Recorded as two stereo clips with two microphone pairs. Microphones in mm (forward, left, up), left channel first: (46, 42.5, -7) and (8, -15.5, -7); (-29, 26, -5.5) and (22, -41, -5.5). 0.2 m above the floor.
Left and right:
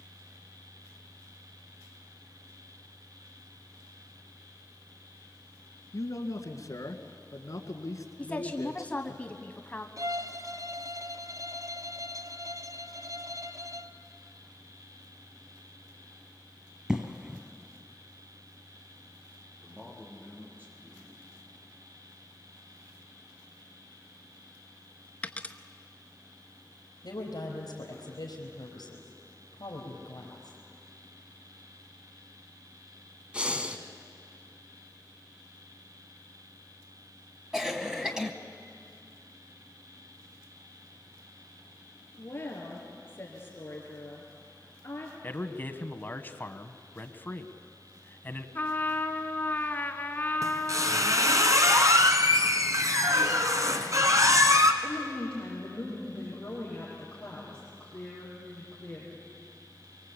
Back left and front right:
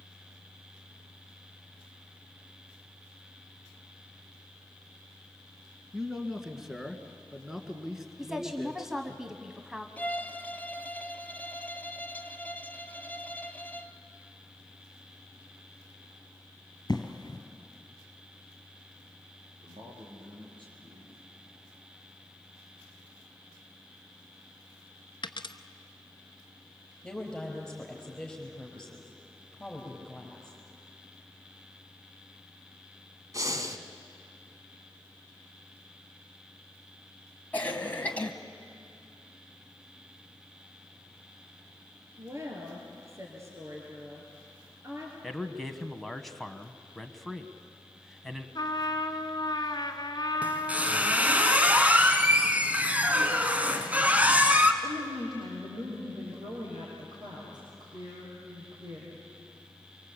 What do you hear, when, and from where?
5.9 s a man speaking: 30° left, 2 m
8.2 s a woman speaking: 25° left, 1.0 m
10.0 s a violin: 160° right, 0.7 m
16.9 s an explosion: 160° left, 1.7 m
19.6 s a man speaking: 60° right, 7 m
25.2 s a dropped coin: 125° left, 0.9 m
27.0 s a woman speaking: 50° left, 4 m
33.3 s breathing: 55° right, 1.3 m
37.5 s a cough: 165° left, 1.0 m
42.2 s a woman speaking: straight ahead, 3.5 m
45.2 s a man speaking: 45° left, 1.2 m
48.5 s a trumpet: 115° left, 1.4 m
50.4 s a squeak: 120° right, 1.5 m
54.8 s a woman speaking: 20° right, 6.5 m